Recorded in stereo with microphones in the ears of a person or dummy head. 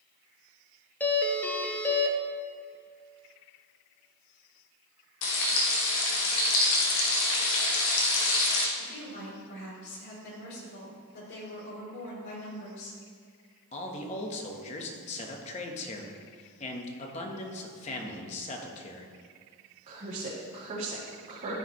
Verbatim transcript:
A few might, perhaps, have been merciful, but they were overborne by numbers. All the old soldiers set up trades here, and abundance of families settled here. Curse it, curse it, curse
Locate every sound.
1.0 s a doorbell: 5° left (ahead or behind), 0.8 m
5.2 s frying: 65° left (ahead or behind), 1.1 m
8.8 s a woman speaking: 55° left (ahead or behind), 3.5 m
13.7 s a man speaking: 35° left (ahead or behind), 1.3 m
19.9 s a woman speaking: 35° right (ahead or behind), 2.5 m